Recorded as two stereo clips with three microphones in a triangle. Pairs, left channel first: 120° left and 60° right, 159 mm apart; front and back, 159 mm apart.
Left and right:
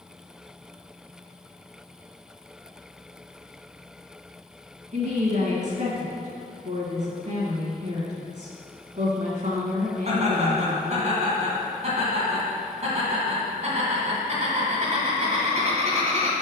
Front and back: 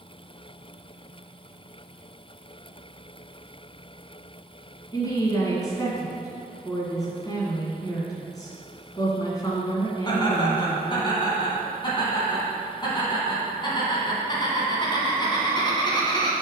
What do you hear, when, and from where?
4.9 s a woman speaking: 60° right, 1.6 m
10.1 s laughter: 50° right, 1.7 m